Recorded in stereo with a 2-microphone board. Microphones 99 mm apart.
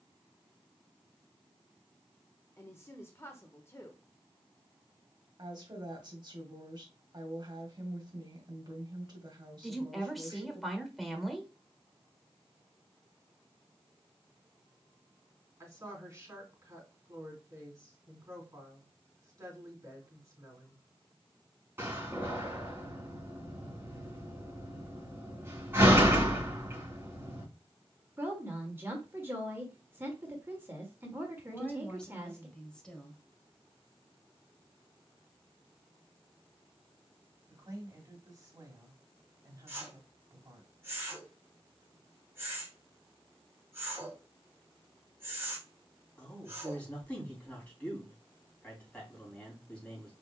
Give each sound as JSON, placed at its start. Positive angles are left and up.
{"t": 2.6, "sound": "a woman speaking", "side_deg": 25, "distance_m": 0.8}
{"t": 5.4, "sound": "a woman speaking", "side_deg": -45, "distance_m": 1.8}
{"t": 9.6, "sound": "a woman speaking", "side_deg": 0, "distance_m": 1.2}
{"t": 15.6, "sound": "a woman speaking", "side_deg": -30, "distance_m": 3.0}
{"t": 21.8, "sound": "a door slam", "side_deg": -20, "distance_m": 3.0}
{"t": 28.2, "sound": "a woman speaking", "side_deg": -20, "distance_m": 1.4}
{"t": 31.5, "sound": "a woman speaking", "side_deg": 10, "distance_m": 1.5}
{"t": 37.5, "sound": "a woman speaking", "side_deg": -35, "distance_m": 1.9}
{"t": 39.7, "sound": "a whoosh", "side_deg": -25, "distance_m": 1.4}
{"t": 46.2, "sound": "a man speaking", "side_deg": 10, "distance_m": 2.5}